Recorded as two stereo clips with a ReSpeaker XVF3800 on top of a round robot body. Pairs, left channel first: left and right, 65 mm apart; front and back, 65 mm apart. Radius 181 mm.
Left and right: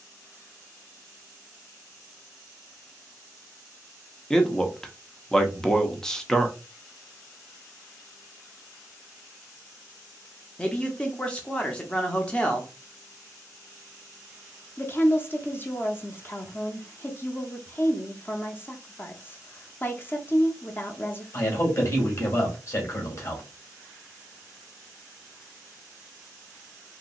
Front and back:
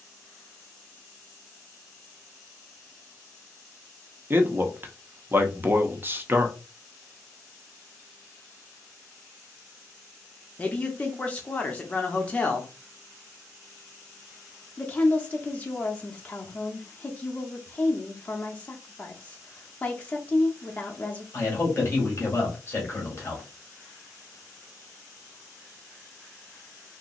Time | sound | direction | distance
4.3 | a man speaking | 165° left | 0.9 m
10.6 | a man speaking | 35° left | 0.9 m
14.8 | a woman speaking | 50° left | 1.0 m
21.3 | a man speaking | 45° left | 2 m